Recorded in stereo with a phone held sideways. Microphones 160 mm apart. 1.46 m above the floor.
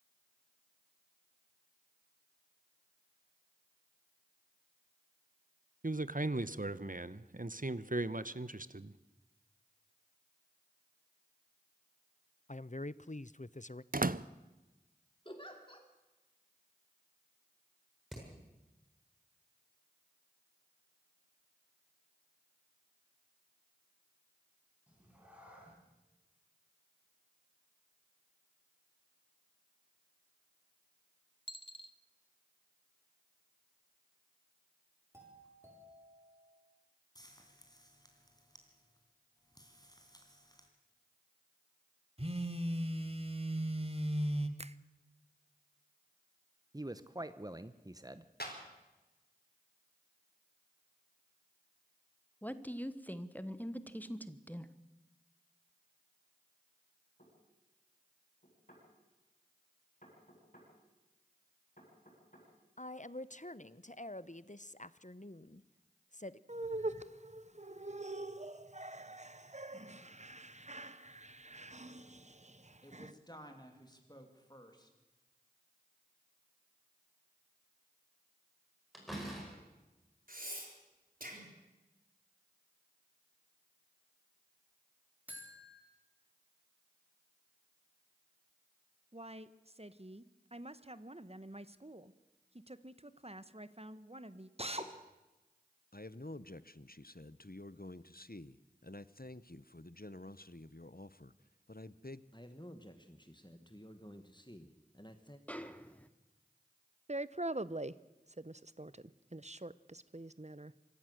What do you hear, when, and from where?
5.8 s a man speaking: 60° right (ahead or behind), 0.7 m
12.5 s a man speaking: 50° left (ahead or behind), 0.5 m
13.9 s a door slam: 65° right (ahead or behind), 0.6 m
15.2 s a giggle: 30° left (ahead or behind), 2.5 m
18.1 s hammering: centre (ahead or behind), 8 m
24.9 s a cat meowing: 10° right (ahead or behind), 5 m
31.5 s a dropped coin: 35° left (ahead or behind), 1.1 m
35.1 s a doorbell: 15° right (ahead or behind), 6.5 m
37.1 s frying: 25° left (ahead or behind), 3 m
42.2 s a phone buzzing: 40° right (ahead or behind), 1.5 m
44.6 s a finger snap: 45° right (ahead or behind), 0.5 m
46.7 s a man speaking: 25° right (ahead or behind), 0.7 m
48.4 s a clap: 85° left, 4 m
52.4 s a woman speaking: 10° left (ahead or behind), 1.1 m
57.2 s knocking: 55° left (ahead or behind), 8.5 m
62.8 s a woman speaking: 50° left (ahead or behind), 0.7 m
66.5 s laughter: 45° right (ahead or behind), 0.7 m
72.8 s a woman speaking: 25° left (ahead or behind), 3 m
78.9 s a door slam: centre (ahead or behind), 5 m
80.3 s breathing: 65° right (ahead or behind), 3.5 m
85.3 s a buzzer: 10° right (ahead or behind), 3.5 m
89.1 s a woman speaking: 40° right (ahead or behind), 0.9 m
94.6 s a drill: 40° right (ahead or behind), 1.4 m
95.9 s a man speaking: 70° left (ahead or behind), 0.7 m
102.3 s a man speaking: 30° left (ahead or behind), 1.3 m
105.5 s a snare drum: 10° left (ahead or behind), 1.0 m
107.1 s a woman speaking: 45° right (ahead or behind), 0.7 m